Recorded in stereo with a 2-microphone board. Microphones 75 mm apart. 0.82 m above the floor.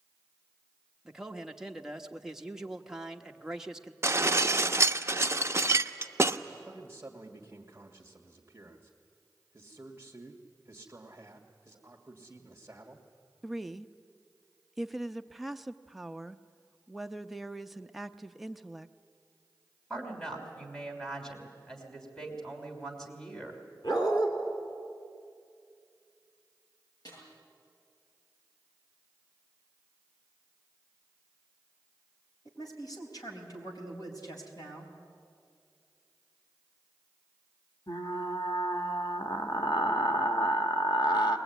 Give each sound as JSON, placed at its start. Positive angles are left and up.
{"t": 1.1, "sound": "a man speaking", "side_deg": -10, "distance_m": 1.1}
{"t": 4.0, "sound": "dishes clattering", "side_deg": -35, "distance_m": 0.6}
{"t": 6.7, "sound": "a man speaking", "side_deg": -30, "distance_m": 1.8}
{"t": 13.4, "sound": "a woman speaking", "side_deg": -5, "distance_m": 0.6}
{"t": 19.9, "sound": "a woman speaking", "side_deg": 5, "distance_m": 3.0}
{"t": 23.8, "sound": "a dog barking", "side_deg": 65, "distance_m": 3.0}
{"t": 27.1, "sound": "a snare drum", "side_deg": 60, "distance_m": 10.0}
{"t": 32.5, "sound": "a man speaking", "side_deg": 55, "distance_m": 4.5}
{"t": 37.9, "sound": "frying", "side_deg": 75, "distance_m": 1.2}